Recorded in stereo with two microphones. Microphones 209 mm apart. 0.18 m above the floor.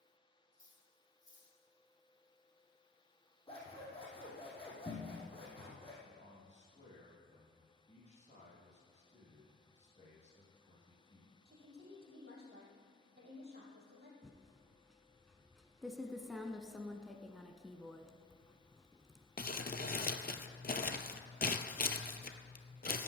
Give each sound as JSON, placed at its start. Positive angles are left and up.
{"t": 0.5, "sound": "cutlery clinking", "side_deg": 35, "distance_m": 4.5}
{"t": 3.5, "sound": "scissors", "side_deg": 25, "distance_m": 3.5}
{"t": 6.1, "sound": "a man speaking", "side_deg": 30, "distance_m": 5.5}
{"t": 11.4, "sound": "a woman speaking", "side_deg": -50, "distance_m": 5.0}
{"t": 14.2, "sound": "typing on a keyboard", "side_deg": 0, "distance_m": 1.0}
{"t": 19.4, "sound": "crumpling", "side_deg": 45, "distance_m": 0.8}